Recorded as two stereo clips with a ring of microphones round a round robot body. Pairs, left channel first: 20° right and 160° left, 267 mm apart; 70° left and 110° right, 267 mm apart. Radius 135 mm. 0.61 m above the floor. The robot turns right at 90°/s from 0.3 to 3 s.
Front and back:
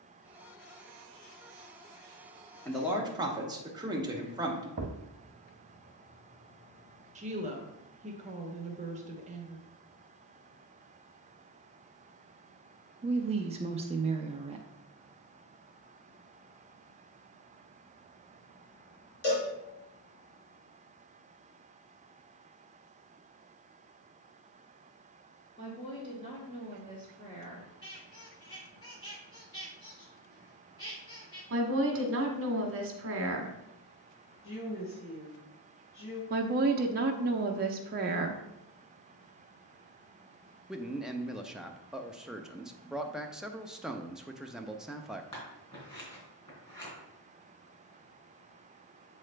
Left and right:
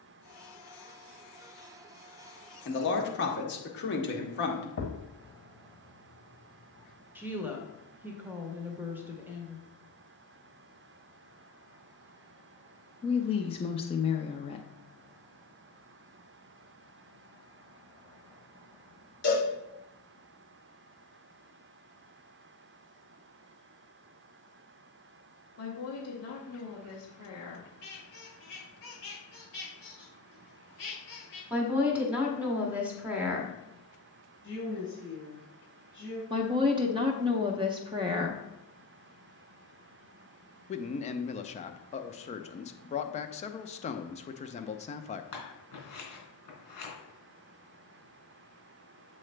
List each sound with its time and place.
2.6 s a man speaking: 60° left, 1.3 m; by 4.7 s 90° left, 1.3 m
4.8 s a thud: 105° left, 1.2 m
7.2 s a woman speaking: 170° left, 1.1 m
13.0 s a woman speaking: 115° left, 0.6 m
19.2 s a cowbell: 15° left, 4 m
25.6 s a woman speaking: 45° left, 1.4 m
27.8 s a squeak: 50° left, 3.5 m
31.5 s a woman speaking: 165° left, 1.4 m
34.4 s a woman speaking: 20° left, 3 m
36.3 s a woman speaking: 175° right, 0.6 m
40.7 s a man speaking: 75° left, 0.5 m
45.3 s scissors: 50° left, 3.5 m